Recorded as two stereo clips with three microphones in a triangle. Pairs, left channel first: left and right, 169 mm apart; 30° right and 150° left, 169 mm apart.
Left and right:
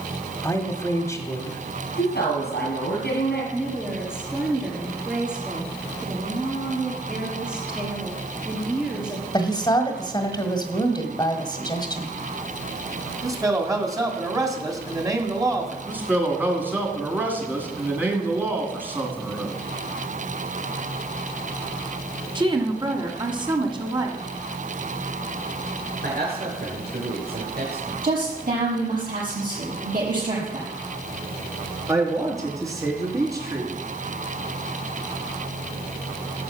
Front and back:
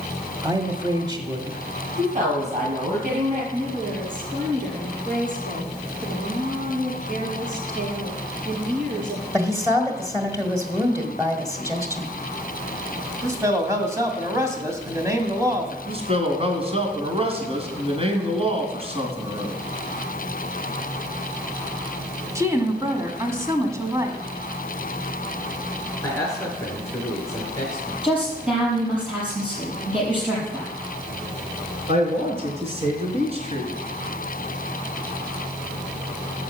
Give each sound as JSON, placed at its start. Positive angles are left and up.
{"t": 0.4, "sound": "a man speaking", "azimuth_deg": 135, "distance_m": 1.1}
{"t": 2.0, "sound": "a woman speaking", "azimuth_deg": 105, "distance_m": 5.0}
{"t": 3.5, "sound": "a woman speaking", "azimuth_deg": -175, "distance_m": 4.0}
{"t": 9.3, "sound": "a woman speaking", "azimuth_deg": 100, "distance_m": 1.5}
{"t": 13.2, "sound": "a man speaking", "azimuth_deg": -145, "distance_m": 2.0}
{"t": 15.9, "sound": "a man speaking", "azimuth_deg": -165, "distance_m": 2.5}
{"t": 22.4, "sound": "a woman speaking", "azimuth_deg": -140, "distance_m": 1.9}
{"t": 26.0, "sound": "a man speaking", "azimuth_deg": -100, "distance_m": 3.5}
{"t": 28.0, "sound": "a woman speaking", "azimuth_deg": -125, "distance_m": 5.5}
{"t": 31.9, "sound": "a man speaking", "azimuth_deg": -160, "distance_m": 3.5}